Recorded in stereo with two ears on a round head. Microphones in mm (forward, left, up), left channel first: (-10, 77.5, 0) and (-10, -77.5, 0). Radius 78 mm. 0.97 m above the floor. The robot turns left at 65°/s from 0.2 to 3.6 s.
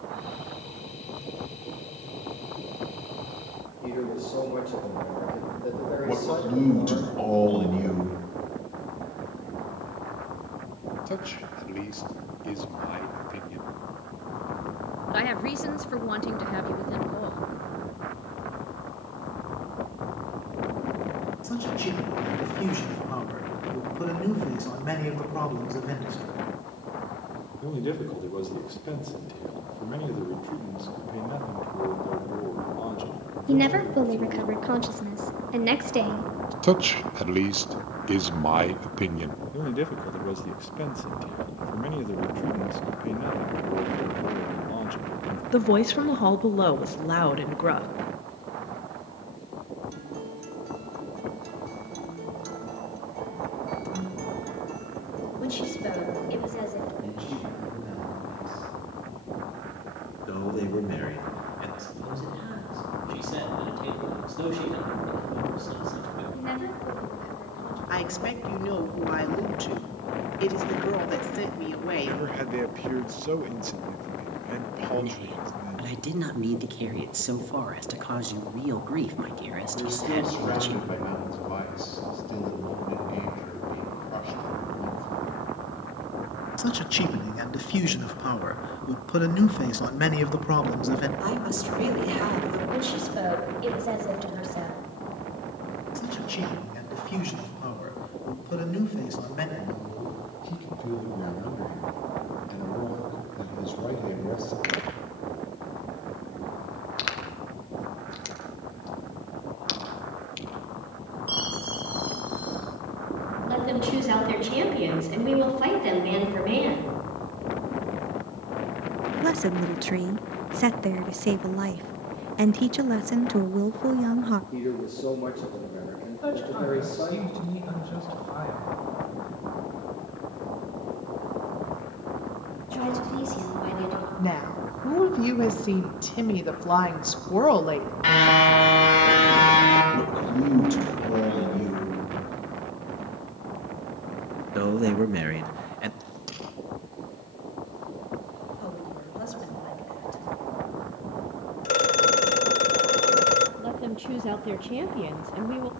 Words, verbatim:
Peter was so much of an American that the very What sight of flew to America all in you? Such, at least, is my opinion. But I have reasons for wanting to have you within call. Such achievement and diffusion of power would put a new face on many of the problems of industry. The only difficulty was the expense entailed, for many of the recruitants could pay nothing toward their board or lodging. He never fully recovered consciousness, and next day... Such, at least, is my opinion. The only difficulty was the expense entailed, for many of the recruitants could pay nothing toward their board or lodging. The voice from the hall below was loud and gruff. When she spoke, it was as if... And she bowed without noise. Though they were married, and... Suppose it has, she said meditatively, as though she had been thinking over some such question. He never fully recovered consciousness. I expect you know who I allude to. It is the girl that sent me away. Never had they appeared so insignificant and paltry as then. But I did not mean to carry it so far as to cause you real grief, my dearest. You're still surrounded by mountains of ice, still alone in nature, being crushed underneath you. Such a cheapening and diffusion of power would put a new face on many of the problems of it. I must really have the... When she spoke, it was as if to herself. Such a cheapening and diffusion of power would put a new face on many. He can feel the ground under him, and a rock that his right hand rests on. Let them choose out their champions, and we will fight them man for man. Blessed little tree, set there to save a life, and teach a lesson to a willful young heart. Peter was so much of an American Such that the very sight seems to me unjustifiable. Try to please him by the atomic. Now, who of you has seen Timmy the Flying Squirrel lately? What clue to all in you? Though they were married, and... How would your husband like that? Let them choose out their champions, and we will...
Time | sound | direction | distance
3.8 | a man speaking | 55° left (ahead or behind) | 4.5 m
6.0 | a man speaking | 5° left (ahead or behind) | 5.5 m
11.1 | a man speaking | 50° left (ahead or behind) | 1.8 m
15.1 | a woman speaking | 60° left (ahead or behind) | 0.7 m
21.4 | a man speaking | 15° left (ahead or behind) | 3 m
27.6 | a man speaking | 30° left (ahead or behind) | 2.5 m
33.5 | a woman speaking | 50° right (ahead or behind) | 1.5 m
36.6 | a man speaking | 35° right (ahead or behind) | 0.5 m
39.5 | a man speaking | 40° left (ahead or behind) | 0.8 m
45.5 | a woman speaking | 60° left (ahead or behind) | 0.9 m
49.9 | a guitar | 65° right (ahead or behind) | 2 m
55.4 | a woman speaking | 60° left (ahead or behind) | 4 m
57.0 | a man speaking | 5° right (ahead or behind) | 6.5 m
60.3 | a man speaking | 75° left (ahead or behind) | 3 m
61.8 | a man speaking | 70° right (ahead or behind) | 8.5 m
66.3 | a woman speaking | 55° left (ahead or behind) | 9 m
67.9 | a woman speaking | 75° left (ahead or behind) | 2.0 m
72.0 | a man speaking | 45° right (ahead or behind) | 0.8 m
75.0 | a woman speaking | 75° right (ahead or behind) | 1.5 m
79.7 | a man speaking | 30° left (ahead or behind) | 7 m
86.6 | a man speaking | 70° left (ahead or behind) | 1.1 m
91.2 | a woman speaking | 80° right | 3 m
92.7 | a woman speaking | 30° right (ahead or behind) | 5.5 m
96.0 | a man speaking | 60° left (ahead or behind) | 5.5 m
99.6 | a man speaking | 30° left (ahead or behind) | 5 m
104.6 | a pop | 70° left (ahead or behind) | 2.5 m
111.3 | a chime | 10° right (ahead or behind) | 7 m
113.4 | a woman speaking | 65° right (ahead or behind) | 9 m
119.2 | a woman speaking | 60° right (ahead or behind) | 0.6 m
124.5 | a man speaking | 50° left (ahead or behind) | 3 m
126.2 | a man speaking | 25° left (ahead or behind) | 4.5 m
132.7 | a woman speaking | 50° left (ahead or behind) | 10 m
134.2 | a woman speaking | 30° left (ahead or behind) | 1.4 m
138.0 | a car horn | 45° left (ahead or behind) | 7 m
139.9 | a man speaking | 70° left (ahead or behind) | 8 m
144.6 | a man speaking | 60° right (ahead or behind) | 0.8 m
146.0 | a crack | 25° right (ahead or behind) | 9 m
148.6 | a woman speaking | 65° left (ahead or behind) | 5.5 m
151.7 | a phone ringing | 50° left (ahead or behind) | 0.5 m
153.6 | a woman speaking | 35° right (ahead or behind) | 0.7 m